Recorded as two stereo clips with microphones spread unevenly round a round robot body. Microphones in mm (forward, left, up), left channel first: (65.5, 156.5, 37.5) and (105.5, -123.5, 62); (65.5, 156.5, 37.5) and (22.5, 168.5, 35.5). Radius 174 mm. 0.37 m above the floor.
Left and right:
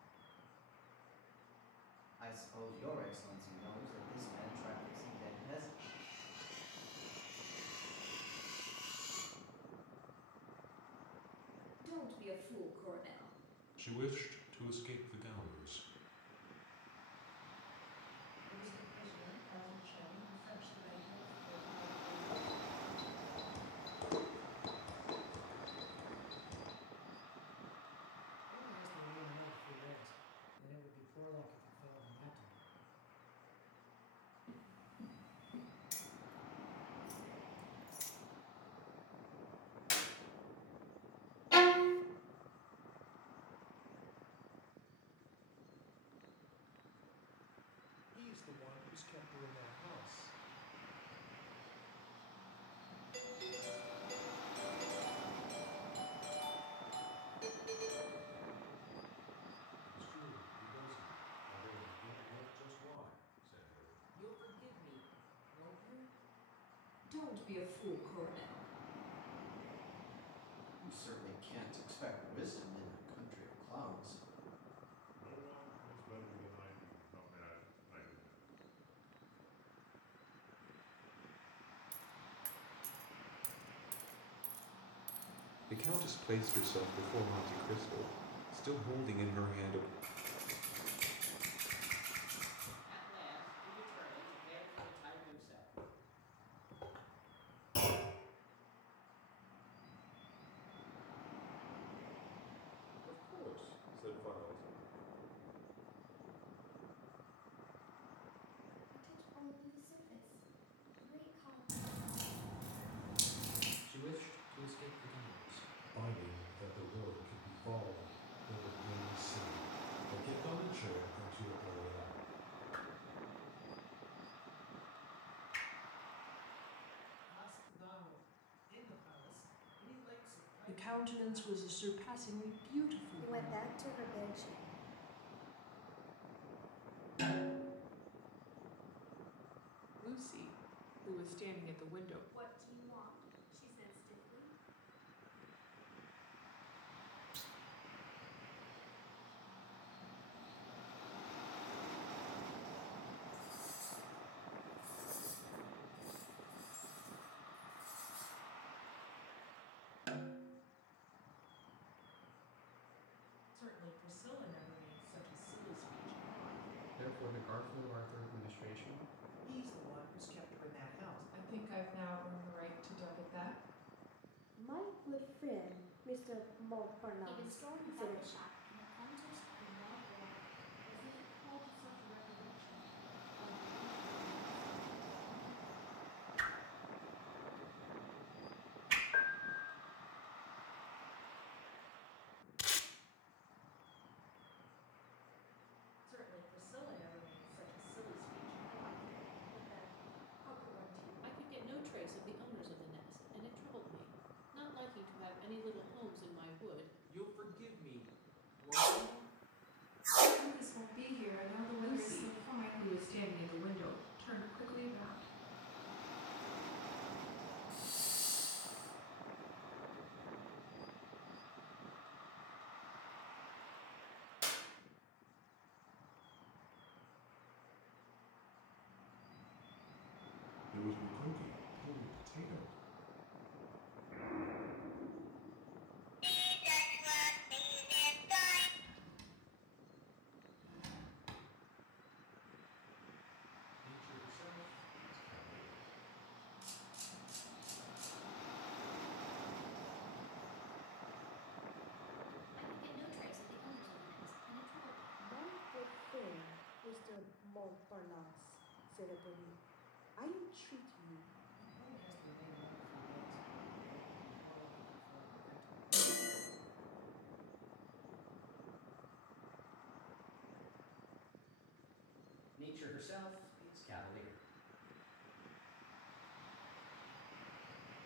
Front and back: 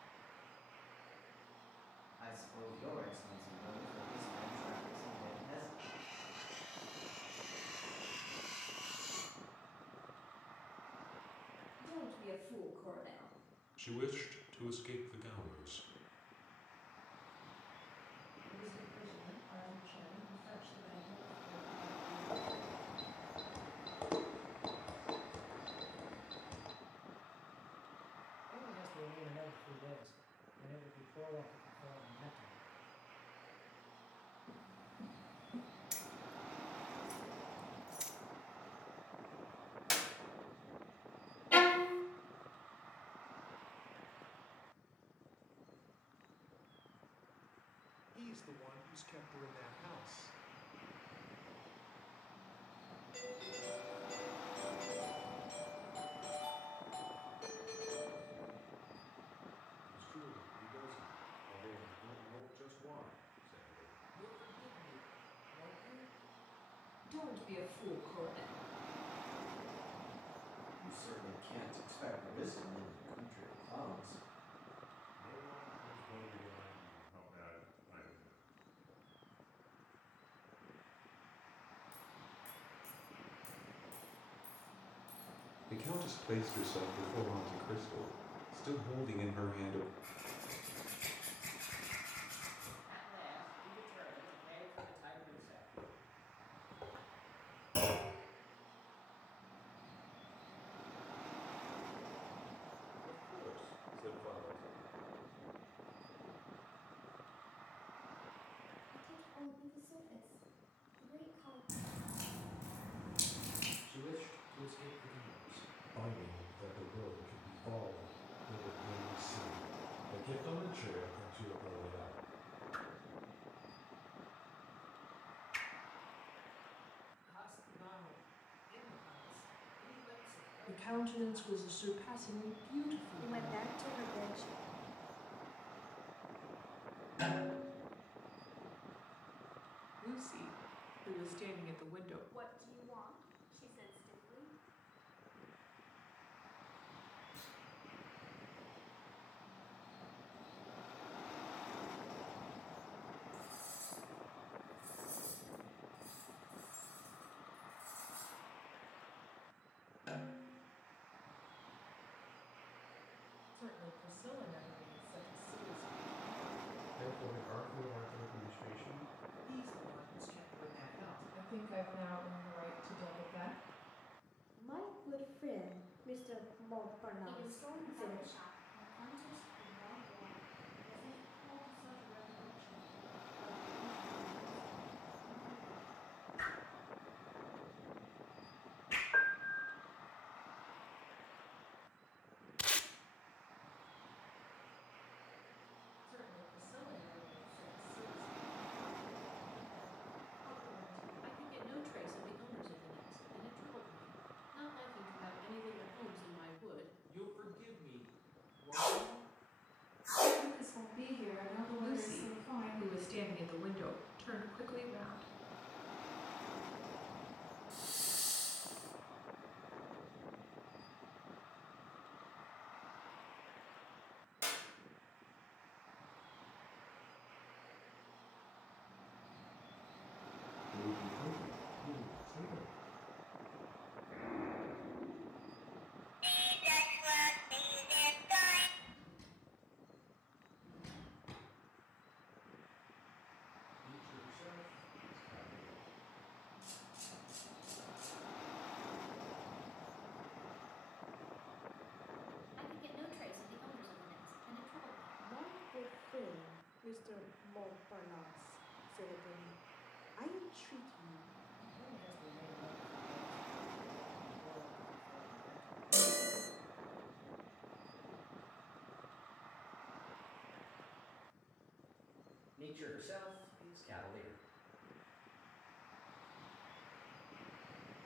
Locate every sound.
2.2 s a man speaking: straight behind, 2.5 m
5.8 s cutlery clinking: 90° left, 2.5 m
11.8 s a woman speaking: 145° right, 3 m
13.8 s a man speaking: 70° left, 1.5 m
18.5 s a woman speaking: 145° right, 2.5 m
22.3 s keys jangling: 100° left, 1.3 m
28.5 s a man speaking: 100° left, 2 m
34.5 s footsteps: 170° left, 3 m; by 35.7 s 135° left, 2 m
35.9 s keys jangling: 90° left, 1.0 m
39.9 s a clap: 80° left, 1.8 m
41.5 s a violin: 30° left, 0.8 m
48.1 s a man speaking: 55° left, 0.9 m
53.1 s a doorbell: 130° right, 1.7 m
59.9 s a man speaking: 140° left, 3 m
64.2 s a woman speaking: 95° left, 2 m
67.0 s a woman speaking: 110° left, 3.5 m
70.8 s a man speaking: 170° left, 2.5 m
75.2 s a man speaking: 155° left, 2 m
81.9 s a dropped coin: 70° right, 0.6 m
85.7 s a man speaking: 100° right, 0.9 m
90.0 s scissors: 75° right, 2 m
92.8 s a man speaking: 165° left, 2.5 m
94.8 s footsteps: 140° right, 2.5 m; by 98.0 s 130° left, 1.7 m
97.8 s a clunk: 135° left, 2.0 m
103.1 s a man speaking: 120° left, 1.5 m
108.9 s a woman speaking: 155° left, 3 m
111.7 s dripping: 160° right, 0.7 m
113.9 s a man speaking: 165° right, 1.7 m
115.9 s a man speaking: 135° right, 1.3 m
122.7 s a whoosh: 70° left, 1.7 m
127.3 s a man speaking: 110° left, 2.5 m
130.7 s a woman speaking: 30° left, 1.2 m
133.2 s a woman speaking: 40° left, 0.9 m
137.2 s a snare drum: 155° right, 4 m
140.0 s a woman speaking: 130° left, 0.9 m
142.3 s a woman speaking: 105° left, 1.8 m
147.3 s a clunk: 90° right, 0.9 m
153.3 s cutlery clinking: 150° left, 2.5 m
160.1 s a snare drum: 85° right, 0.5 m
163.6 s a woman speaking: 130° left, 1.5 m
167.0 s a man speaking: 85° right, 1.1 m
169.4 s a man speaking: 175° right, 2 m
171.3 s a woman speaking: 170° right, 3.5 m
174.6 s a woman speaking: 160° right, 1.0 m
177.2 s a woman speaking: 155° right, 1.5 m
179.6 s a woman speaking: 175° right, 3.5 m
186.4 s a whoosh: 85° right, 1.0 m
189.1 s a piano: 55° left, 0.8 m
192.6 s tape being pulled: 55° left, 0.5 m
196.1 s a woman speaking: 150° left, 3.5 m
201.2 s a woman speaking: 140° right, 1.0 m
207.1 s a woman speaking: 175° right, 1.3 m
208.7 s tape being pulled: 85° right, 0.9 m
210.4 s a woman speaking: 145° right, 2.5 m
211.8 s a woman speaking: 85° left, 3 m
217.7 s a hiss: 80° left, 1.6 m
224.4 s a clap: 165° right, 1.3 m
230.7 s a man speaking: 75° right, 1.3 m
234.1 s an explosion: 165° right, 2.5 m
236.2 s singing: 105° left, 0.5 m
238.8 s a drawer: 95° right, 1.1 m
243.8 s a man speaking: 120° right, 1.9 m
246.6 s a camera shutter: 140° right, 3 m
252.6 s a woman speaking: 110° left, 2 m
255.2 s a woman speaking: 55° left, 0.9 m
261.8 s a man speaking: 130° left, 1.4 m
265.9 s a chime: 140° left, 0.5 m
272.6 s a man speaking: 135° left, 1.4 m